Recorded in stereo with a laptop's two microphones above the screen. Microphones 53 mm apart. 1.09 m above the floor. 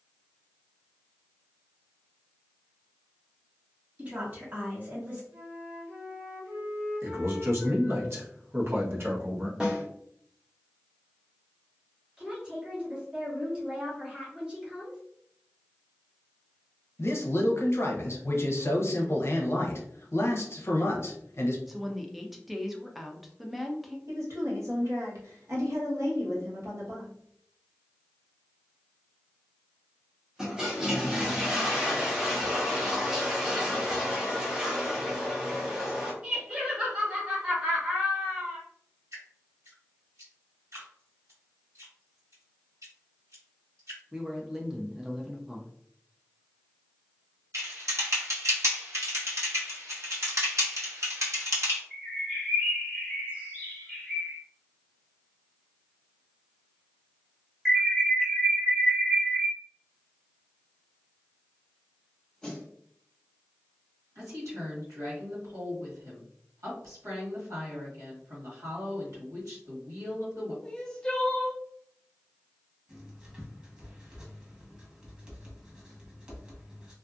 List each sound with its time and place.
4.0 s a woman speaking: 30° right (ahead or behind), 1.5 m
5.3 s a flute: 50° right (ahead or behind), 1.4 m
7.0 s a man speaking: 50° right (ahead or behind), 0.9 m
9.6 s a snare drum: 10° right (ahead or behind), 1.0 m
12.2 s a woman speaking: 20° right (ahead or behind), 1.0 m
17.0 s a man speaking: 50° left (ahead or behind), 0.6 m
21.7 s a woman speaking: centre (ahead or behind), 0.6 m
24.1 s a woman speaking: 65° right (ahead or behind), 1.1 m
30.4 s a toilet flushing: 10° right (ahead or behind), 0.5 m
36.2 s laughter: 20° right (ahead or behind), 1.1 m
39.1 s dripping: 65° right (ahead or behind), 1.8 m
44.1 s a man speaking: 10° right (ahead or behind), 0.5 m
47.5 s typing on a keyboard: 60° right (ahead or behind), 1.1 m
51.9 s a bird: 25° right (ahead or behind), 1.2 m
57.6 s an alarm: 5° right (ahead or behind), 1.4 m
62.4 s a snare drum: 10° left (ahead or behind), 1.2 m
64.2 s a woman speaking: 85° right, 1.6 m
70.6 s crying: 10° left (ahead or behind), 0.6 m
72.9 s writing: 20° right (ahead or behind), 1.2 m